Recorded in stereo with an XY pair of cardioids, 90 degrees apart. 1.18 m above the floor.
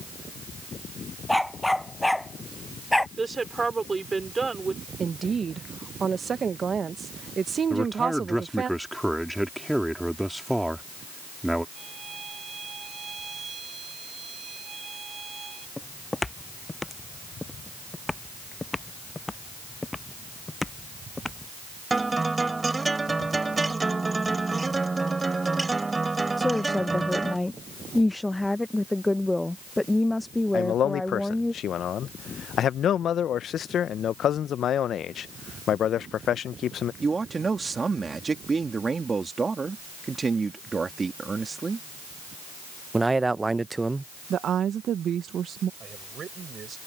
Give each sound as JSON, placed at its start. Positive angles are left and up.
{"t": 1.3, "sound": "a dog barking", "azimuth_deg": 5}
{"t": 3.2, "sound": "a woman speaking", "azimuth_deg": -30}
{"t": 5.0, "sound": "a woman speaking", "azimuth_deg": -45}
{"t": 7.7, "sound": "a man speaking", "azimuth_deg": -5}
{"t": 11.8, "sound": "a violin", "azimuth_deg": -45}
{"t": 15.8, "sound": "footsteps", "azimuth_deg": 20}
{"t": 21.9, "sound": "a guitar", "azimuth_deg": -25}
{"t": 26.4, "sound": "a woman speaking", "azimuth_deg": 15}
{"t": 30.5, "sound": "a man speaking", "azimuth_deg": 70}
{"t": 37.0, "sound": "a man speaking", "azimuth_deg": -35}
{"t": 42.9, "sound": "a man speaking", "azimuth_deg": -20}
{"t": 44.3, "sound": "a woman speaking", "azimuth_deg": -70}
{"t": 45.8, "sound": "a man speaking", "azimuth_deg": -55}